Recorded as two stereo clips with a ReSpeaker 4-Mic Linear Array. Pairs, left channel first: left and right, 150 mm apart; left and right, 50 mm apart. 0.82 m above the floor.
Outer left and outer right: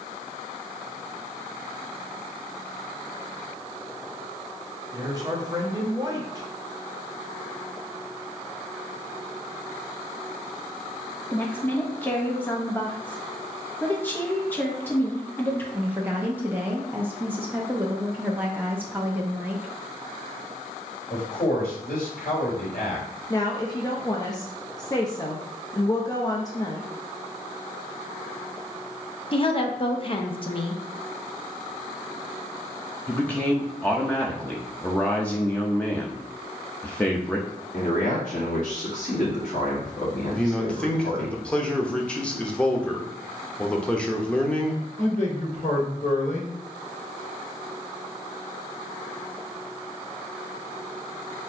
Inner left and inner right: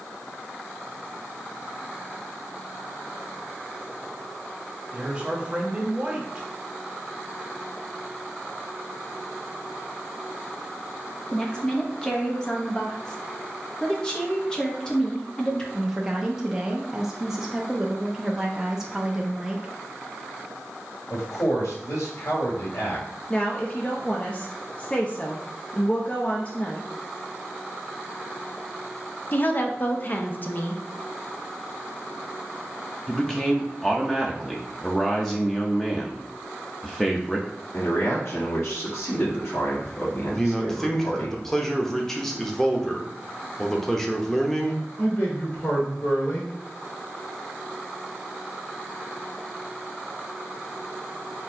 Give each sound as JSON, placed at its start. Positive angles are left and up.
{"t": 4.9, "sound": "a man speaking", "side_deg": -25, "distance_m": 1.1}
{"t": 11.3, "sound": "a woman speaking", "side_deg": 15, "distance_m": 1.1}
{"t": 15.7, "sound": "a woman speaking", "side_deg": -10, "distance_m": 0.7}
{"t": 21.1, "sound": "a man speaking", "side_deg": 75, "distance_m": 2.5}
{"t": 23.3, "sound": "a woman speaking", "side_deg": 25, "distance_m": 0.6}
{"t": 29.3, "sound": "a woman speaking", "side_deg": 35, "distance_m": 0.7}
{"t": 33.1, "sound": "a man speaking", "side_deg": 10, "distance_m": 0.7}
{"t": 37.7, "sound": "a man speaking", "side_deg": 65, "distance_m": 2.0}
{"t": 40.3, "sound": "a man speaking", "side_deg": 5, "distance_m": 0.8}
{"t": 45.0, "sound": "a man speaking", "side_deg": 55, "distance_m": 2.0}